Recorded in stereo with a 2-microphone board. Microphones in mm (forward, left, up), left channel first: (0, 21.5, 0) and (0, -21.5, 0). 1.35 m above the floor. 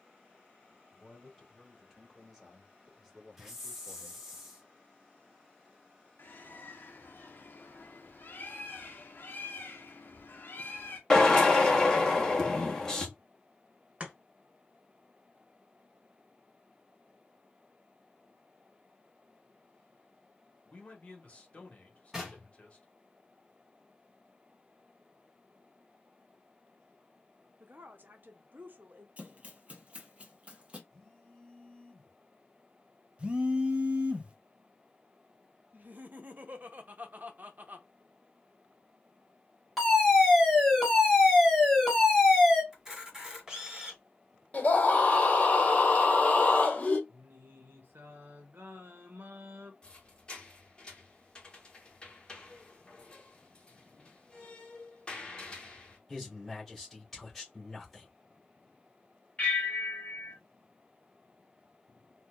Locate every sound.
0.9 s a man speaking: 10° right (ahead or behind), 2.5 m; by 4.4 s 15° left (ahead or behind), 0.9 m
3.4 s a hiss: 5° right (ahead or behind), 1.2 m
6.2 s a bird: 55° left (ahead or behind), 0.7 m
11.1 s a drill: 15° left (ahead or behind), 0.9 m
14.0 s chopping: 30° right (ahead or behind), 1.8 m
20.6 s a man speaking: 30° left (ahead or behind), 1.3 m
22.1 s knocking: 10° right (ahead or behind), 1.5 m
27.6 s a woman speaking: 55° right (ahead or behind), 0.7 m
29.2 s running footsteps: 30° right (ahead or behind), 1.5 m; by 30.8 s 25° right (ahead or behind), 1.9 m
30.9 s a phone buzzing: 10° left (ahead or behind), 1.8 m
33.2 s a phone buzzing: 25° right (ahead or behind), 0.5 m
35.7 s laughter: 50° right (ahead or behind), 0.8 m
39.8 s a fire alarm: centre (ahead or behind), 2.5 m
42.7 s a camera shutter: 15° right (ahead or behind), 2.0 m
44.5 s a scream: 40° left (ahead or behind), 1.2 m
47.1 s singing: 70° right (ahead or behind), 0.8 m
49.8 s a squeak: 25° left (ahead or behind), 1.1 m
56.1 s a man speaking: 5° left (ahead or behind), 2.5 m
59.4 s a bell: 25° left (ahead or behind), 1.5 m